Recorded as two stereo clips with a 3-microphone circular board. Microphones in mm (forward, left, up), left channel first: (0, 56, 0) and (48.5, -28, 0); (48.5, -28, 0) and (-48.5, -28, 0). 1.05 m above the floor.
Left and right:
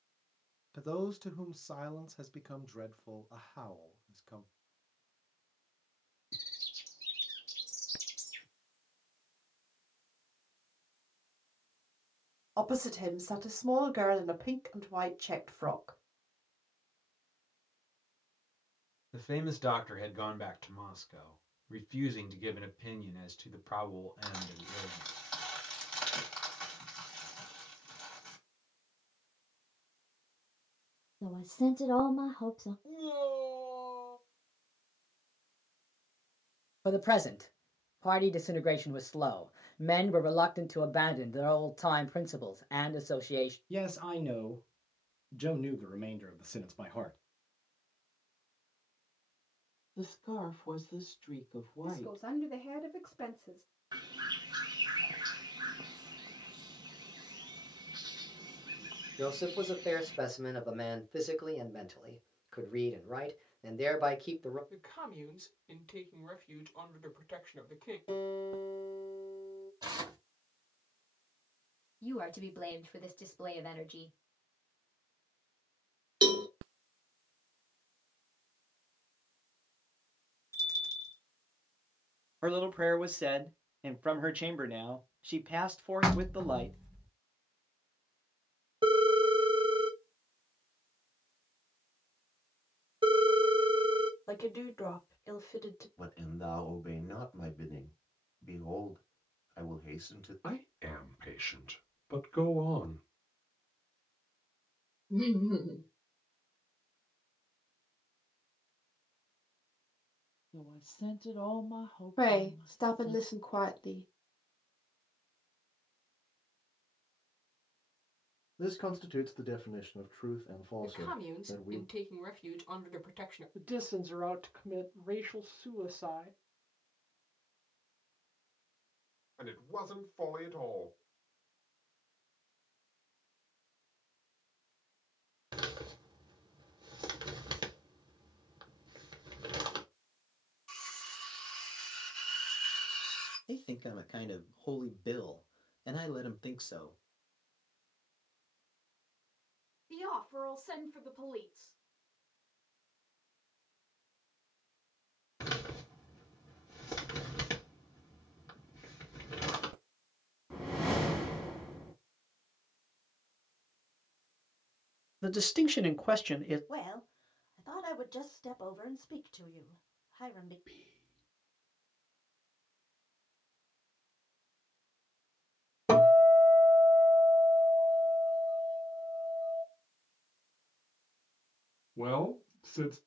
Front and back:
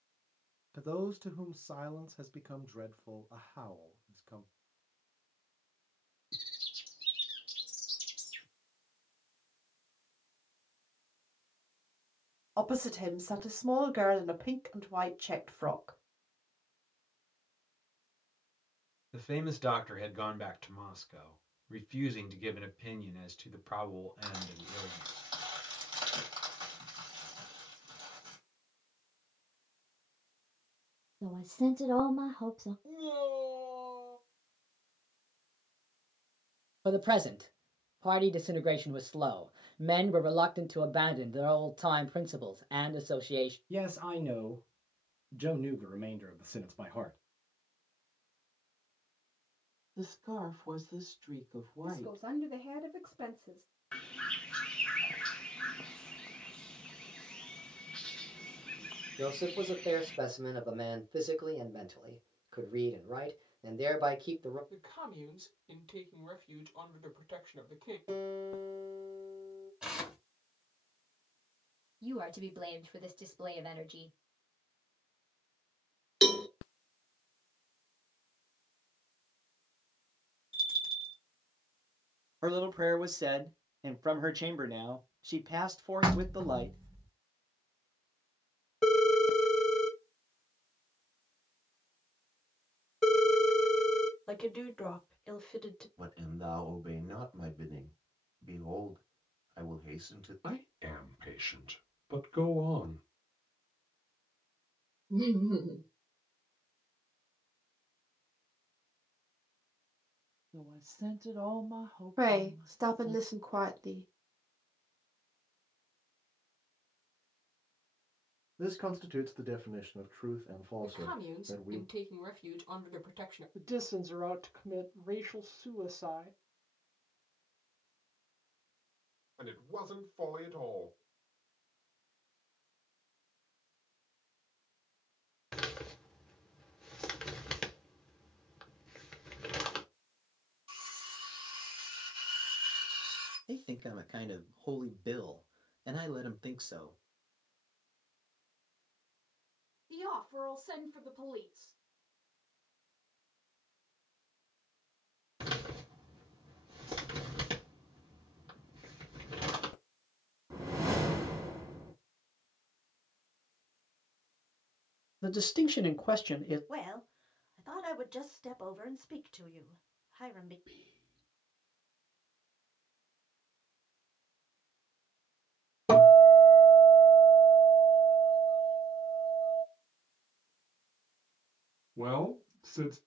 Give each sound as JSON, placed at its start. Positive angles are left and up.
{"t": 0.7, "sound": "a man speaking", "azimuth_deg": -155, "distance_m": 0.6}
{"t": 6.3, "sound": "a bird", "azimuth_deg": 180, "distance_m": 1.4}
{"t": 12.6, "sound": "a woman speaking", "azimuth_deg": -115, "distance_m": 1.0}
{"t": 19.1, "sound": "a man speaking", "azimuth_deg": 90, "distance_m": 1.0}
{"t": 24.2, "sound": "crushing", "azimuth_deg": -160, "distance_m": 1.6}
{"t": 31.2, "sound": "a woman speaking", "azimuth_deg": 145, "distance_m": 0.6}
{"t": 32.9, "sound": "a man speaking", "azimuth_deg": 150, "distance_m": 1.0}
{"t": 36.9, "sound": "a man speaking", "azimuth_deg": 165, "distance_m": 0.5}
{"t": 43.7, "sound": "a man speaking", "azimuth_deg": -175, "distance_m": 0.7}
{"t": 50.0, "sound": "a woman speaking", "azimuth_deg": 130, "distance_m": 1.3}
{"t": 51.8, "sound": "a woman speaking", "azimuth_deg": 180, "distance_m": 1.4}
{"t": 53.9, "sound": "a bird", "azimuth_deg": -80, "distance_m": 0.5}
{"t": 59.2, "sound": "a man speaking", "azimuth_deg": -150, "distance_m": 1.1}
{"t": 64.7, "sound": "a man speaking", "azimuth_deg": -165, "distance_m": 1.7}
{"t": 68.1, "sound": "a guitar", "azimuth_deg": 140, "distance_m": 1.4}
{"t": 69.8, "sound": "tearing paper", "azimuth_deg": -95, "distance_m": 1.0}
{"t": 72.0, "sound": "a woman speaking", "azimuth_deg": -170, "distance_m": 1.3}
{"t": 76.2, "sound": "a cowbell", "azimuth_deg": -90, "distance_m": 0.8}
{"t": 80.5, "sound": "a bell", "azimuth_deg": 170, "distance_m": 1.4}
{"t": 82.4, "sound": "a man speaking", "azimuth_deg": -135, "distance_m": 0.7}
{"t": 86.0, "sound": "knocking", "azimuth_deg": -145, "distance_m": 1.0}
{"t": 88.8, "sound": "a phone ringing", "azimuth_deg": -85, "distance_m": 1.0}
{"t": 94.3, "sound": "a woman speaking", "azimuth_deg": 80, "distance_m": 1.0}
{"t": 96.0, "sound": "a man speaking", "azimuth_deg": 180, "distance_m": 1.7}
{"t": 100.4, "sound": "a man speaking", "azimuth_deg": 180, "distance_m": 1.5}
{"t": 105.1, "sound": "laughter", "azimuth_deg": -145, "distance_m": 1.2}
{"t": 110.5, "sound": "a woman speaking", "azimuth_deg": 125, "distance_m": 0.6}
{"t": 112.2, "sound": "a woman speaking", "azimuth_deg": 135, "distance_m": 0.8}
{"t": 118.6, "sound": "a man speaking", "azimuth_deg": 120, "distance_m": 0.8}
{"t": 120.8, "sound": "a man speaking", "azimuth_deg": -160, "distance_m": 1.8}
{"t": 123.5, "sound": "a woman speaking", "azimuth_deg": -130, "distance_m": 0.9}
{"t": 129.4, "sound": "a man speaking", "azimuth_deg": -175, "distance_m": 1.6}
{"t": 135.5, "sound": "a man speaking", "azimuth_deg": -85, "distance_m": 0.9}
{"t": 140.7, "sound": "cutlery clinking", "azimuth_deg": -155, "distance_m": 1.1}
{"t": 143.5, "sound": "a man speaking", "azimuth_deg": 150, "distance_m": 0.7}
{"t": 149.9, "sound": "a woman speaking", "azimuth_deg": -165, "distance_m": 1.6}
{"t": 155.4, "sound": "a man speaking", "azimuth_deg": 170, "distance_m": 1.4}
{"t": 160.5, "sound": "a whoosh", "azimuth_deg": -155, "distance_m": 1.2}
{"t": 165.2, "sound": "a man speaking", "azimuth_deg": 30, "distance_m": 0.6}
{"t": 166.7, "sound": "a woman speaking", "azimuth_deg": 100, "distance_m": 1.0}
{"t": 170.7, "sound": "whispering", "azimuth_deg": -155, "distance_m": 1.6}
{"t": 175.9, "sound": "a guitar", "azimuth_deg": -175, "distance_m": 1.7}
{"t": 182.0, "sound": "a man speaking", "azimuth_deg": 140, "distance_m": 1.8}